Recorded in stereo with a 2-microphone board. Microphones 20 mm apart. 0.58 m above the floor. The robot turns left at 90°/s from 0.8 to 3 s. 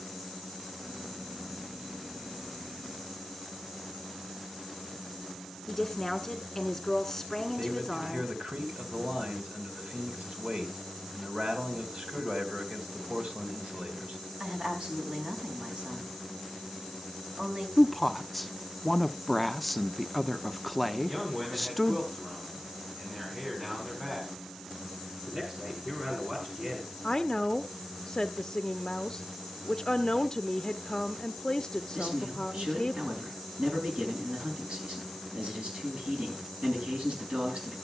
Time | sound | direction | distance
5.7 | a woman speaking | 10° left (ahead or behind) | 1.7 m
7.6 | a man speaking | 70° right (ahead or behind) | 3 m
14.4 | a woman speaking | 75° right (ahead or behind) | 4.5 m
17.8 | a woman speaking | centre (ahead or behind) | 0.6 m
21.0 | a man speaking | 35° right (ahead or behind) | 3.5 m
25.3 | a man speaking | 45° right (ahead or behind) | 5 m
27.0 | a woman speaking | 20° left (ahead or behind) | 0.6 m
31.9 | a man speaking | 80° right | 7 m